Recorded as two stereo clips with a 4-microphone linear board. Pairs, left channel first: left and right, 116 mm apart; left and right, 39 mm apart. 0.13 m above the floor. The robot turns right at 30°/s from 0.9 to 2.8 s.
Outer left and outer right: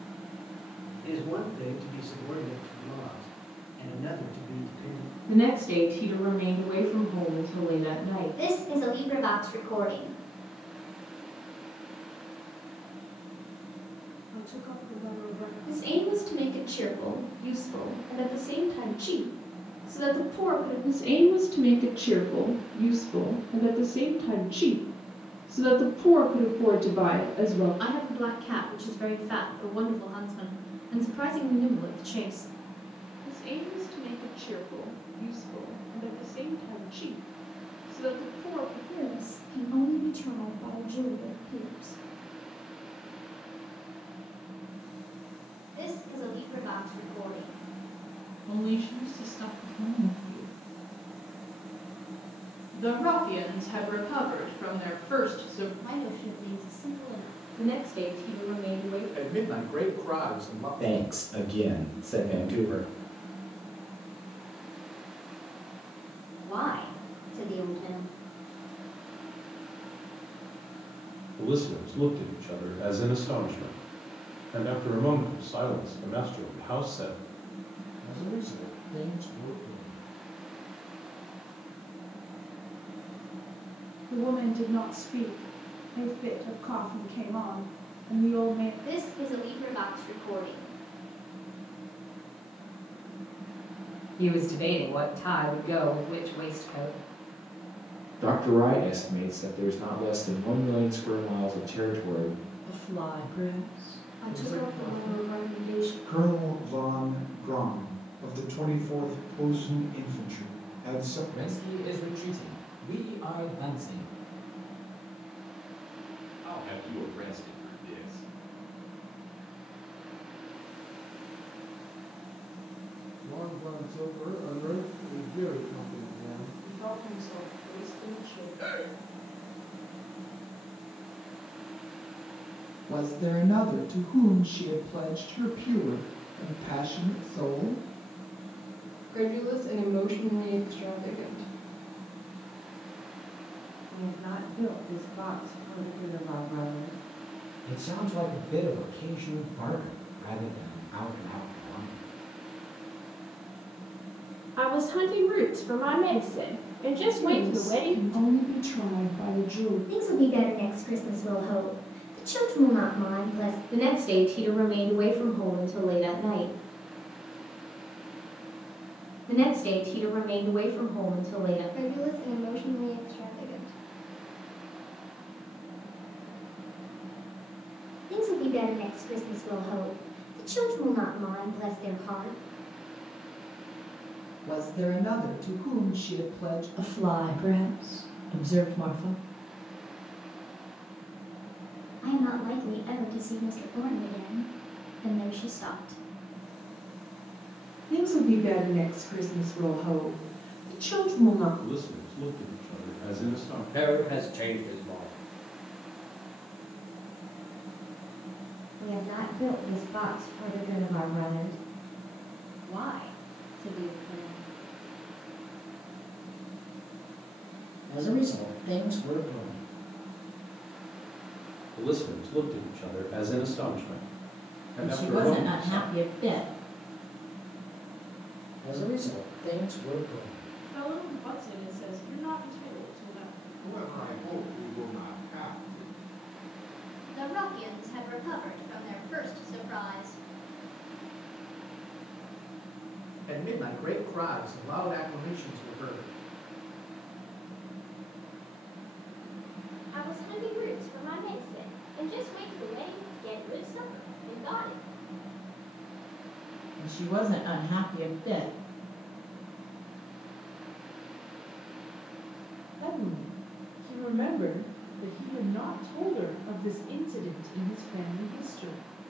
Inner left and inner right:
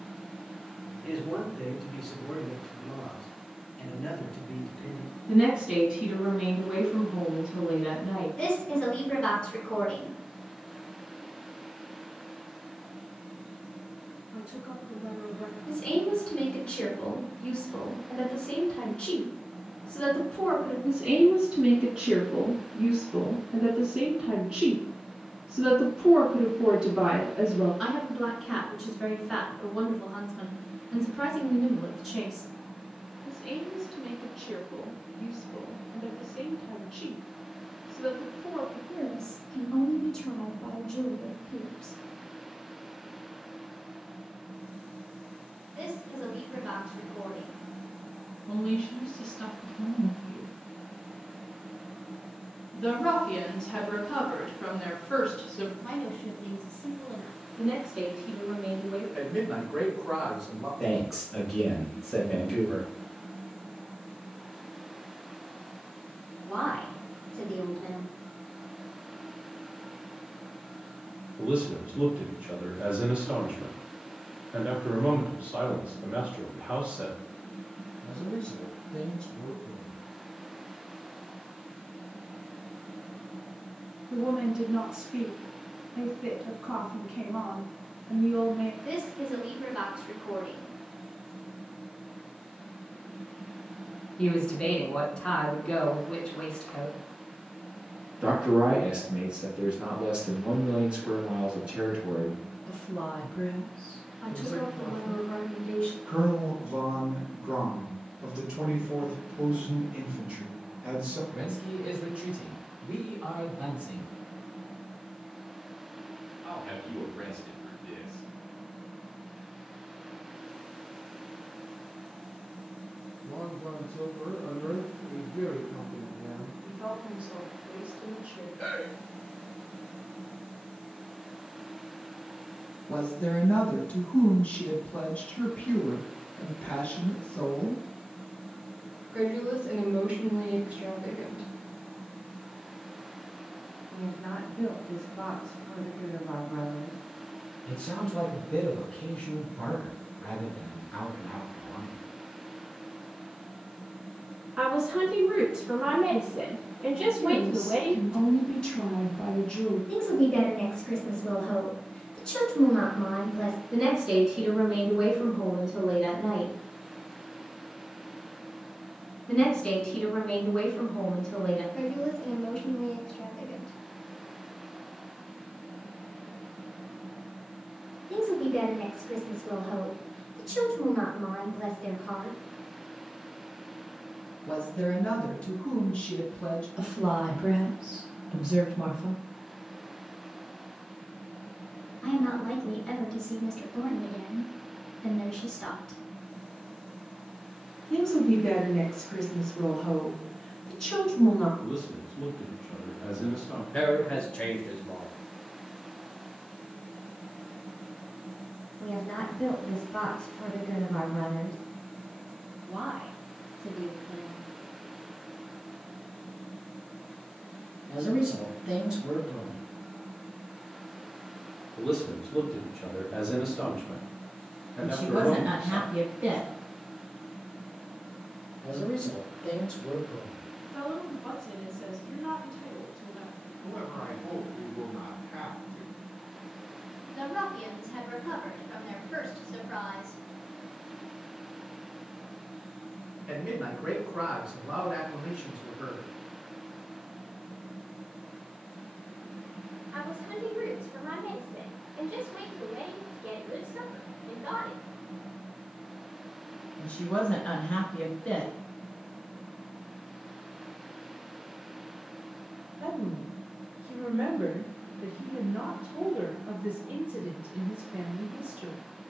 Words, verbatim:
It is one thing to be subordinate to the laws, and another to be dependent. The next day, Tito remained away from home until late at night. This is a LibriVox recording. I took up the letter of recommendation. His aim was to make it cheerful, useful, and at the same time cheap, so that the poor could. His aim was to make it cheerful, useful, and at the same time cheap, so that the poor could afford to buy it as well. I have a black cat which is very fat but a wonderful huntsman, and surprisingly nimble at the chase. His aim was to make it cheerful, useful, and at the same time cheap, so that the poor could. This can only be tried by a jury of peers. This is a LibriVox recording. Only she used to stop the phone with you. The ruffians have recovered from their first sur- My notion is simple enough. The next day, Tito remained away. At midnight, great cries and lo- Thanks again, said Vancouver. Why? Said the old man. The listeners looked at each other as in astonishment, and after a moment of silence, the master of the house said, as a result, things were over. The woman did not speak. A fit of coughing came on, and the old man... This is a LibriVox recording. He was debating what tie would go with which waistcoat. Doctor Wright estimates that there's not less than one million square miles of territory. A fly, perhaps? I took up the letter of recommendation. Colonel von Braun of the twenty-fourth Posen Infantry had some... Kerensky is retreating. We are advancing. I'll have you arrested for this. Von Braun Tilburg unearthed a very confident man. He felt himself placed in a chair. Hey! Was there another to whom she had pledged her pure and passionate soul? Credulous and emotionally extravagant. He had not built his thoughts for the good of our brother. It sounds like a bit of occasional barter rather than out-and-out plumbing. I was hunting roots for my medicine, and just went to the wedding. Can only be tried by a jury. Things will be better next Christmas, we'll hope. The children will not mind, plus... The next day, Tito remained away from home until late at night. The next day, Tito remained away from home until late at night. Credulous and emotionally extravagant. Things will be better next Christmas, we'll hope. The children will not mind, bless their heart. Was there another to whom she had pledged... A fly, perhaps, observed Marfa. I am not likely ever to see Mister Thornton again. And there she stopped. Things will be better next Christmas, we'll hope. The children will not... The listeners looked at each other as in astonishment. Herod has changed his mind. We have not built this box for the good of our brother. Why? Said the old man. As a result, things were growing. The listeners looked at each other as in astonishment. And she wasn't unhappy a bit. As a result, things were growing. The fellow who butts in and says you're not entitled to that. However, I hope we will not have to. The ruffians have recovered from their first surprise. At midnight, great cries and loud acclamations were heard. I was hunting roots for my medicine, and just went to the wedding to get a good supper, and got it. And she wasn't unhappy a bit. Suddenly, he remembered that he had not told her of this incident in his family history.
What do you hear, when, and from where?
1.0 s a man speaking: 10° right (ahead or behind), 1.2 m; by 5.2 s 15° left (ahead or behind), 1.2 m
5.3 s a woman speaking: 20° right (ahead or behind), 2.0 m
8.4 s a woman speaking: 30° left (ahead or behind), 1.8 m
14.3 s a woman speaking: 25° right (ahead or behind), 1.7 m
15.7 s a woman speaking: 30° left (ahead or behind), 1.4 m
20.9 s a woman speaking: 25° right (ahead or behind), 1.3 m
27.8 s a woman speaking: centre (ahead or behind), 1.2 m
33.2 s a woman speaking: centre (ahead or behind), 1.1 m
38.9 s a woman speaking: 15° left (ahead or behind), 1.0 m
45.7 s a woman speaking: 30° right (ahead or behind), 1.8 m
48.5 s a woman speaking: 20° left (ahead or behind), 2.0 m
52.7 s a woman speaking: 20° left (ahead or behind), 1.4 m
55.8 s a woman speaking: 25° left (ahead or behind), 1.9 m
57.6 s a woman speaking: 20° right (ahead or behind), 1.1 m
59.1 s a man speaking: 5° right (ahead or behind), 1.5 m
60.8 s a man speaking: centre (ahead or behind), 1.5 m
66.5 s a woman speaking: 15° left (ahead or behind), 1.7 m
71.4 s a man speaking: 35° right (ahead or behind), 1.6 m
78.0 s a man speaking: 25° left (ahead or behind), 1.9 m
84.1 s a woman speaking: 20° right (ahead or behind), 1.2 m
88.8 s a woman speaking: 25° right (ahead or behind), 1.8 m
94.2 s a man speaking: 25° left (ahead or behind), 1.2 m
98.2 s a man speaking: 30° right (ahead or behind), 1.4 m
102.7 s a woman speaking: 15° left (ahead or behind), 1.8 m
104.2 s a woman speaking: 30° left (ahead or behind), 1.5 m
106.0 s a man speaking: 25° right (ahead or behind), 1.5 m
111.3 s a man speaking: 35° right (ahead or behind), 2.0 m
116.4 s a man speaking: 5° left (ahead or behind), 1.4 m
123.2 s a man speaking: 25° left (ahead or behind), 1.9 m
126.6 s a woman speaking: 35° right (ahead or behind), 1.9 m
128.6 s a man speaking: centre (ahead or behind), 1.7 m
132.9 s a woman speaking: 40° left (ahead or behind), 1.4 m
139.1 s a woman speaking: 35° right (ahead or behind), 1.6 m
143.9 s a woman speaking: 15° left (ahead or behind), 1.1 m
147.7 s a man speaking: 25° left (ahead or behind), 1.6 m
154.6 s a woman speaking: 25° right (ahead or behind), 1.1 m
157.2 s a woman speaking: 20° left (ahead or behind), 1.4 m
159.9 s a woman speaking: 20° left (ahead or behind), 1.2 m
163.7 s a woman speaking: 15° right (ahead or behind), 1.8 m
169.3 s a woman speaking: 20° left (ahead or behind), 1.1 m
171.7 s a woman speaking: 15° left (ahead or behind), 1.2 m
178.1 s a woman speaking: centre (ahead or behind), 1.7 m
184.5 s a woman speaking: 30° left (ahead or behind), 2.0 m
186.8 s a woman speaking: 20° right (ahead or behind), 1.3 m
192.0 s a woman speaking: 15° left (ahead or behind), 1.3 m
197.9 s a woman speaking: 10° left (ahead or behind), 1.4 m
201.6 s a man speaking: centre (ahead or behind), 1.1 m
203.7 s a man speaking: 30° left (ahead or behind), 1.6 m
208.8 s a woman speaking: 25° left (ahead or behind), 1.6 m
212.7 s a woman speaking: 15° right (ahead or behind), 1.6 m
217.9 s a man speaking: 20° right (ahead or behind), 1.8 m
221.8 s a man speaking: centre (ahead or behind), 1.3 m
224.8 s a woman speaking: 45° right (ahead or behind), 2.0 m
228.6 s a man speaking: 20° left (ahead or behind), 1.5 m
230.6 s a woman speaking: 5° left (ahead or behind), 1.3 m
233.6 s a man speaking: 30° left (ahead or behind), 1.4 m
237.1 s a woman speaking: centre (ahead or behind), 1.6 m
243.3 s a man speaking: 25° right (ahead or behind), 1.5 m
249.9 s a woman speaking: 45° right (ahead or behind), 1.7 m
256.8 s a woman speaking: 35° left (ahead or behind), 1.3 m
262.8 s a woman speaking: 45° right (ahead or behind), 1.6 m